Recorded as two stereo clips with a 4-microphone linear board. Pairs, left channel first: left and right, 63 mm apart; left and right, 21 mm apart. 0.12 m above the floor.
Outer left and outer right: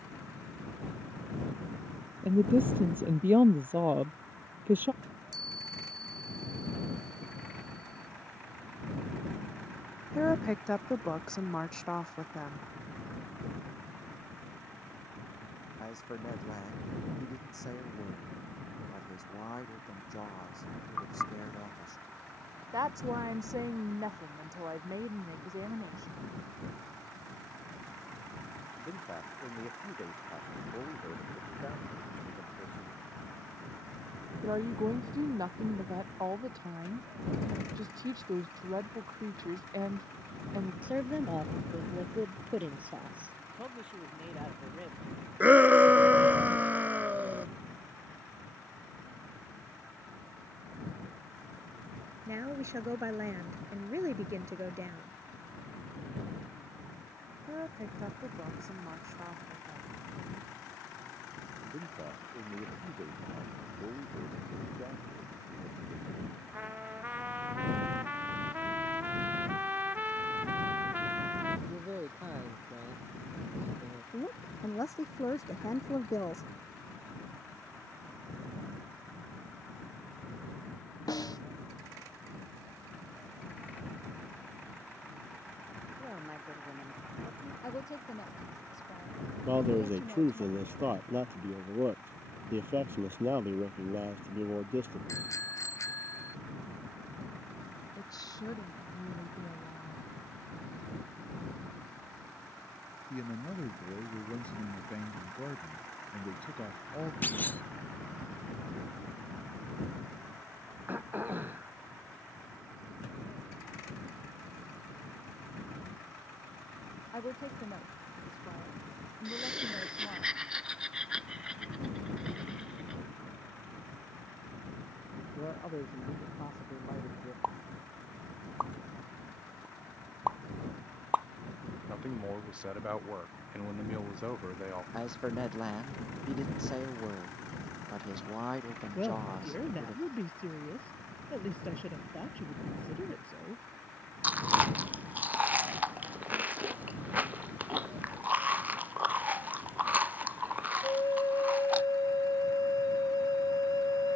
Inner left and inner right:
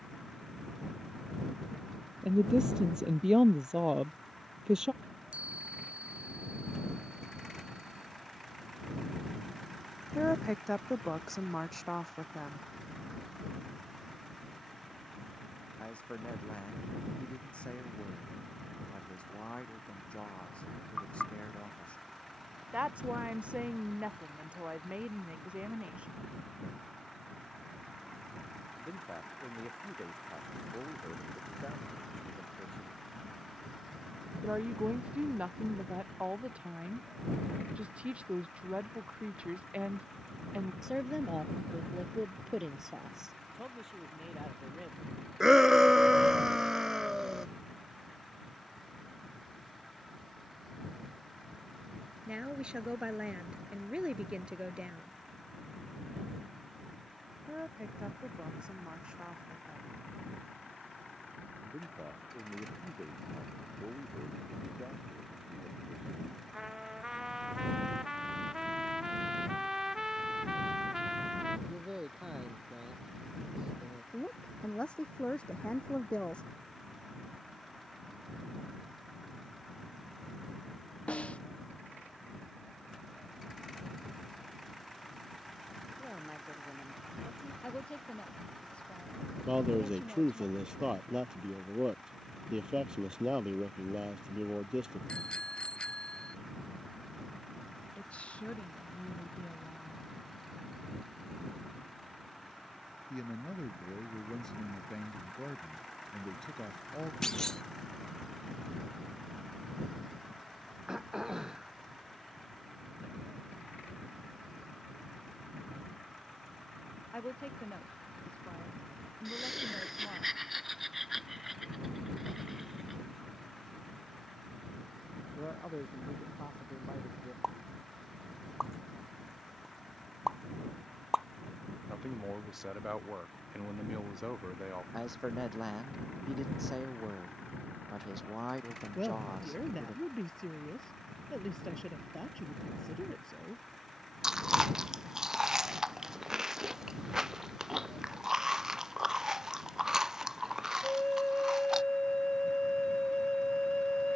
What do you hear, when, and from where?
2.2 s a woman speaking: 30° right (ahead or behind)
5.0 s a chime: 90° right
10.1 s a woman speaking: 10° left (ahead or behind)
15.8 s a man speaking: 70° left (ahead or behind)
21.0 s knocking: 15° left (ahead or behind)
22.7 s a woman speaking: 70° right (ahead or behind)
28.8 s a man speaking: 30° left (ahead or behind)
34.4 s a woman speaking: 75° right (ahead or behind)
40.8 s a woman speaking: 25° right (ahead or behind)
43.5 s a man speaking: 15° right (ahead or behind)
45.4 s a shout: 25° right (ahead or behind)
52.3 s a woman speaking: 50° right (ahead or behind)
57.5 s a woman speaking: 50° right (ahead or behind)
61.6 s a man speaking: 60° right (ahead or behind)
66.5 s a trumpet: 30° right (ahead or behind)
71.7 s a man speaking: 30° right (ahead or behind)
74.1 s a woman speaking: 55° left (ahead or behind)
81.1 s a snare drum: 80° left
86.0 s a woman speaking: 25° right (ahead or behind)
87.6 s a woman speaking: 60° left (ahead or behind)
89.5 s a man speaking: 35° right (ahead or behind)
95.1 s a bicycle bell: 50° left (ahead or behind)
98.0 s a woman speaking: 80° left
103.1 s a man speaking: 20° left (ahead or behind)
107.2 s a clunk: 30° left (ahead or behind)
110.9 s throat clearing: 30° right (ahead or behind)
117.1 s a woman speaking: 65° left (ahead or behind)
119.2 s laughter: 15° right (ahead or behind)
125.3 s a man speaking: 80° left
127.4 s a pop: 20° right (ahead or behind)
131.9 s a man speaking: 15° right (ahead or behind)
134.9 s a man speaking: 10° right (ahead or behind)
138.9 s a woman speaking: 20° left (ahead or behind)
144.2 s chewing: 25° right (ahead or behind)
150.8 s a flute: 85° left